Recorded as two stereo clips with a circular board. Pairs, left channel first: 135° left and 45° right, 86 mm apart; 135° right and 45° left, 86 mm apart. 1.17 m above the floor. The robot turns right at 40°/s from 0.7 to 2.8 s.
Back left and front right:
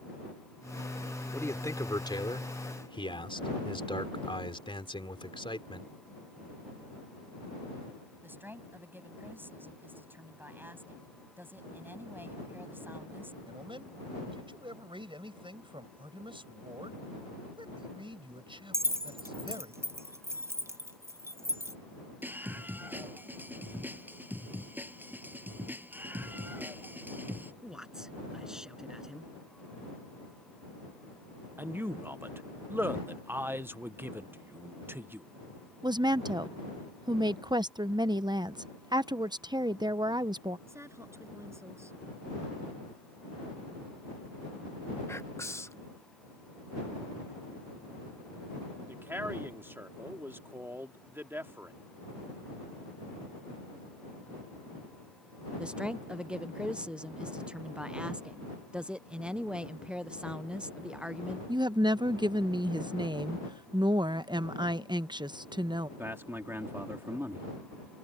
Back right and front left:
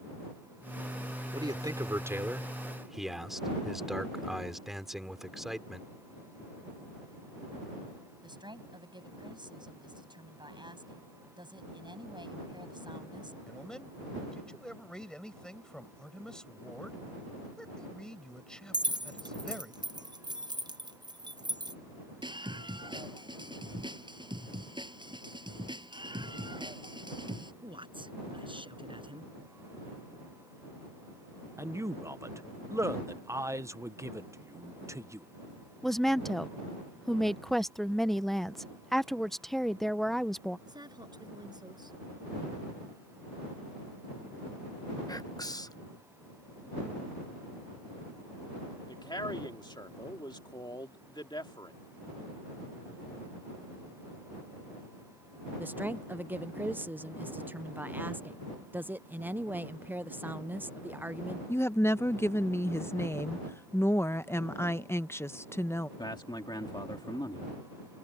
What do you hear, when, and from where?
1.3 s a man speaking: 75° left; by 5.9 s 130° left
8.2 s a woman speaking: 20° left
13.5 s a man speaking: 55° right
18.7 s keys jangling: 15° left
22.2 s a scream: 25° left
27.6 s a man speaking: 40° left
31.6 s a man speaking: 10° left
35.8 s a woman speaking: 50° right
40.7 s a woman speaking: 10° left
45.1 s whispering: 170° right
48.9 s a man speaking: 110° right
55.6 s a woman speaking: 15° left
61.5 s a woman speaking: 75° right
66.0 s a man speaking: 105° right